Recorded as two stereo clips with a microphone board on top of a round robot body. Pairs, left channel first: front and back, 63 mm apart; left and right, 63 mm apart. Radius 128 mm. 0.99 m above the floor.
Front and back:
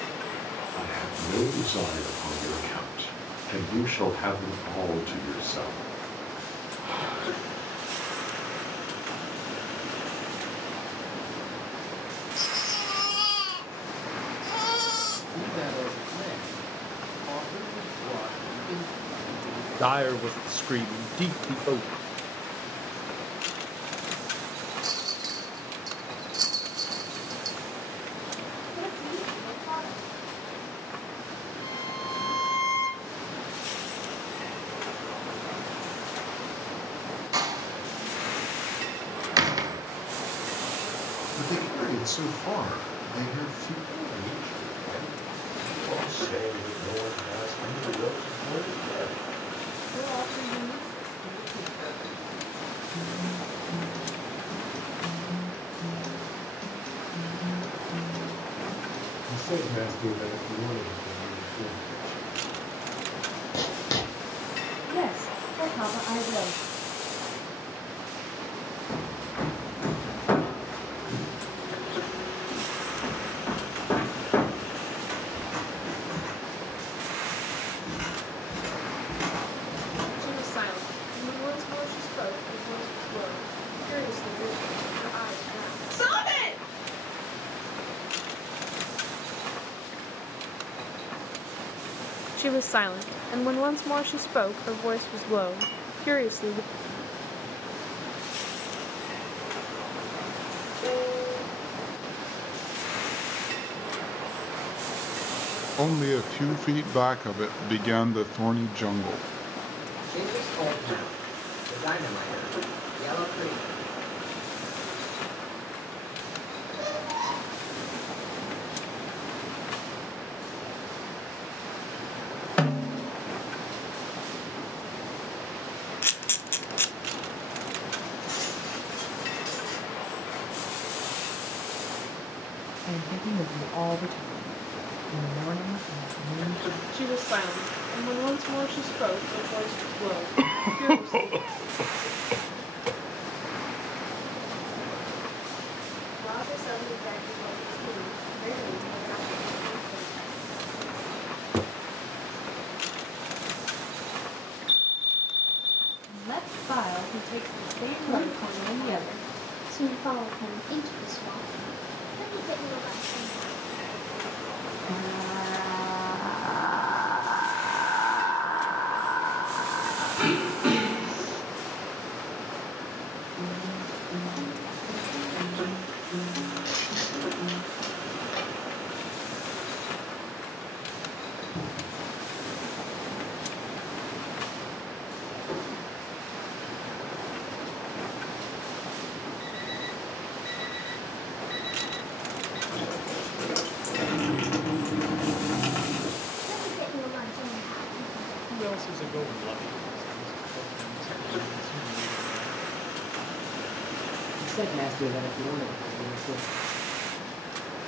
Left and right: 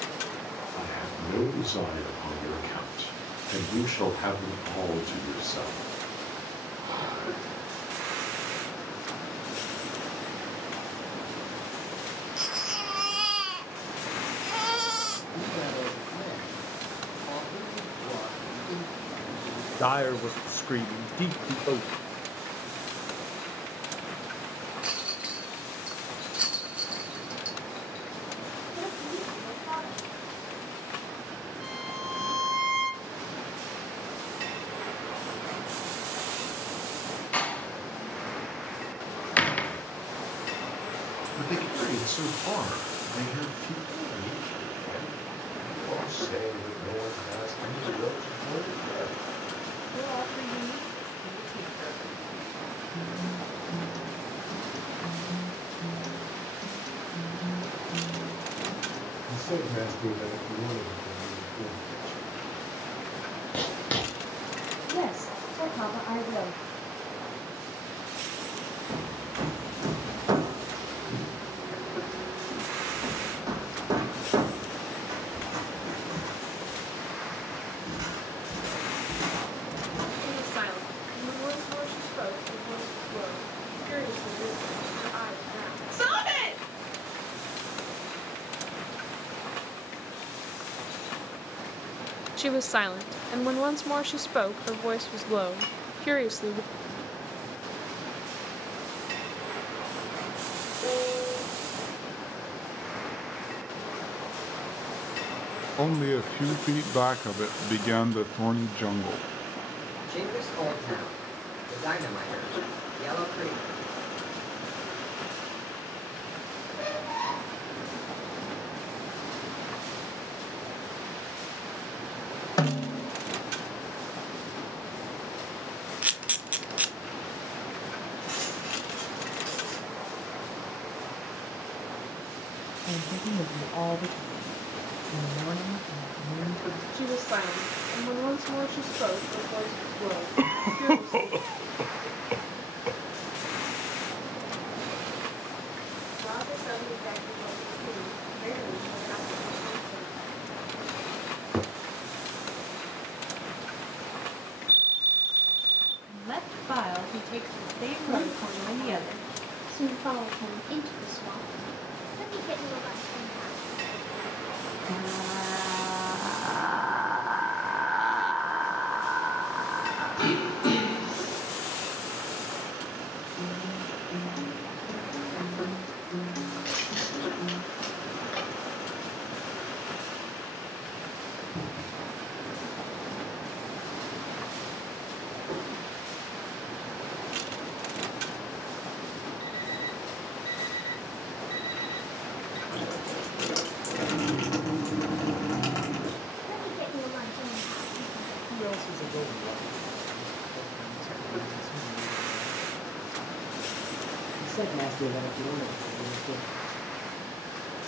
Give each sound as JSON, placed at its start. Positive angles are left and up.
{"t": 0.8, "sound": "a man speaking", "azimuth_deg": 60, "distance_m": 2.0}
{"t": 6.8, "sound": "whispering", "azimuth_deg": -110, "distance_m": 1.1}
{"t": 12.4, "sound": "a baby crying", "azimuth_deg": -10, "distance_m": 0.5}
{"t": 15.3, "sound": "a man speaking", "azimuth_deg": 100, "distance_m": 1.7}
{"t": 19.8, "sound": "a man speaking", "azimuth_deg": 120, "distance_m": 0.6}
{"t": 24.8, "sound": "a rattle", "azimuth_deg": -165, "distance_m": 0.6}
{"t": 28.8, "sound": "a woman speaking", "azimuth_deg": -20, "distance_m": 3.0}
{"t": 31.6, "sound": "a violin", "azimuth_deg": -10, "distance_m": 2.0}
{"t": 37.3, "sound": "a door slam", "azimuth_deg": 160, "distance_m": 0.6}
{"t": 41.4, "sound": "a man speaking", "azimuth_deg": 20, "distance_m": 1.6}
{"t": 43.9, "sound": "a man speaking", "azimuth_deg": 45, "distance_m": 3.5}
{"t": 49.9, "sound": "a woman speaking", "azimuth_deg": 35, "distance_m": 1.6}
{"t": 52.9, "sound": "a guitar", "azimuth_deg": -75, "distance_m": 1.5}
{"t": 59.3, "sound": "a man speaking", "azimuth_deg": 40, "distance_m": 3.5}
{"t": 63.5, "sound": "writing", "azimuth_deg": 25, "distance_m": 1.7}
{"t": 64.9, "sound": "a woman speaking", "azimuth_deg": 60, "distance_m": 1.9}
{"t": 68.9, "sound": "hammering", "azimuth_deg": -60, "distance_m": 0.9}
{"t": 75.1, "sound": "a squeak", "azimuth_deg": -110, "distance_m": 1.2}
{"t": 80.2, "sound": "a woman speaking", "azimuth_deg": -30, "distance_m": 1.7}
{"t": 85.9, "sound": "a shout", "azimuth_deg": -25, "distance_m": 2.0}
{"t": 92.4, "sound": "a woman speaking", "azimuth_deg": -5, "distance_m": 0.5}
{"t": 95.6, "sound": "a clink", "azimuth_deg": -135, "distance_m": 0.5}
{"t": 100.8, "sound": "a piano", "azimuth_deg": 30, "distance_m": 1.4}
{"t": 105.8, "sound": "a man speaking", "azimuth_deg": 75, "distance_m": 0.5}
{"t": 110.1, "sound": "a man speaking", "azimuth_deg": 0, "distance_m": 3.0}
{"t": 116.8, "sound": "a squeak", "azimuth_deg": 155, "distance_m": 1.1}
{"t": 122.6, "sound": "a snare drum", "azimuth_deg": 70, "distance_m": 1.0}
{"t": 126.0, "sound": "a camera shutter", "azimuth_deg": -30, "distance_m": 0.7}
{"t": 128.2, "sound": "cutlery clinking", "azimuth_deg": 15, "distance_m": 3.0}
{"t": 132.9, "sound": "a woman speaking", "azimuth_deg": 50, "distance_m": 0.9}
{"t": 136.9, "sound": "a woman speaking", "azimuth_deg": -105, "distance_m": 1.0}
{"t": 140.4, "sound": "a cough", "azimuth_deg": -125, "distance_m": 0.7}
{"t": 146.2, "sound": "a woman speaking", "azimuth_deg": -15, "distance_m": 3.5}
{"t": 151.5, "sound": "a thud", "azimuth_deg": -165, "distance_m": 0.9}
{"t": 154.7, "sound": "a fire alarm", "azimuth_deg": 105, "distance_m": 2.5}
{"t": 156.1, "sound": "a woman speaking", "azimuth_deg": -15, "distance_m": 1.7}
{"t": 158.1, "sound": "a woman speaking", "azimuth_deg": -20, "distance_m": 1.9}
{"t": 162.2, "sound": "a woman speaking", "azimuth_deg": 10, "distance_m": 1.4}
{"t": 164.9, "sound": "frying", "azimuth_deg": 0, "distance_m": 1.3}
{"t": 170.2, "sound": "throat clearing", "azimuth_deg": 105, "distance_m": 1.2}
{"t": 173.4, "sound": "a guitar", "azimuth_deg": 100, "distance_m": 1.7}
{"t": 176.6, "sound": "crushing", "azimuth_deg": 20, "distance_m": 2.0}
{"t": 181.6, "sound": "a cupboard door", "azimuth_deg": -10, "distance_m": 1.6}
{"t": 185.5, "sound": "dishes clattering", "azimuth_deg": -85, "distance_m": 1.2}
{"t": 189.4, "sound": "an alarm clock", "azimuth_deg": 65, "distance_m": 2.5}
{"t": 192.7, "sound": "dripping", "azimuth_deg": 55, "distance_m": 2.0}
{"t": 196.5, "sound": "a woman speaking", "azimuth_deg": 45, "distance_m": 2.5}
{"t": 198.5, "sound": "a man speaking", "azimuth_deg": 80, "distance_m": 1.0}
{"t": 204.4, "sound": "a man speaking", "azimuth_deg": 85, "distance_m": 1.8}